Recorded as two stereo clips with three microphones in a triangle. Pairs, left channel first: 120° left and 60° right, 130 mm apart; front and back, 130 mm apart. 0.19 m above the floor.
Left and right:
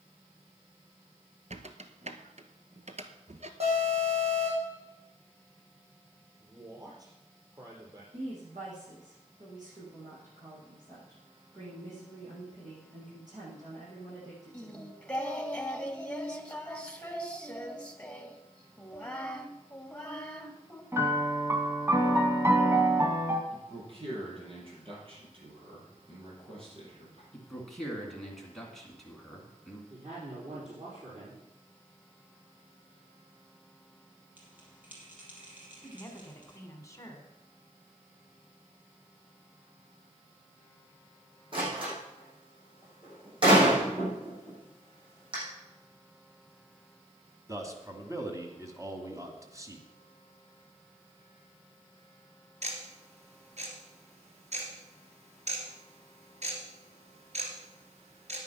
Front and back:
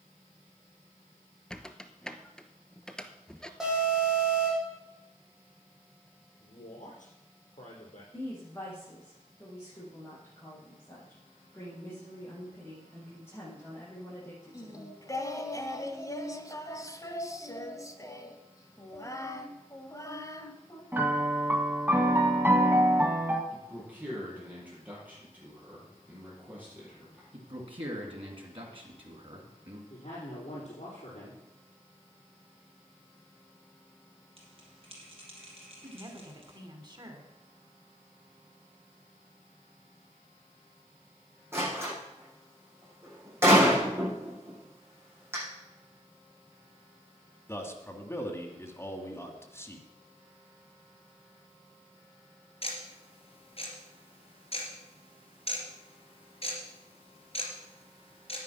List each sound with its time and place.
1.5 s a squeak: 85° right, 0.8 m
3.6 s an alarm: 95° right, 5 m
6.4 s a man speaking: straight ahead, 6 m
8.1 s a woman speaking: 70° right, 8 m
14.5 s singing: 45° left, 1.1 m
20.9 s a piano: 115° right, 1.5 m
23.5 s a man speaking: 105° right, 5.5 m
27.3 s a man speaking: 150° right, 2 m
29.9 s a woman speaking: 30° right, 6 m
34.4 s a bell: 135° right, 4 m
35.8 s a woman speaking: 165° left, 1.7 m
41.5 s a door slam: 110° right, 7 m
47.5 s a man speaking: 45° right, 1.7 m
52.6 s ticking: 40° right, 3 m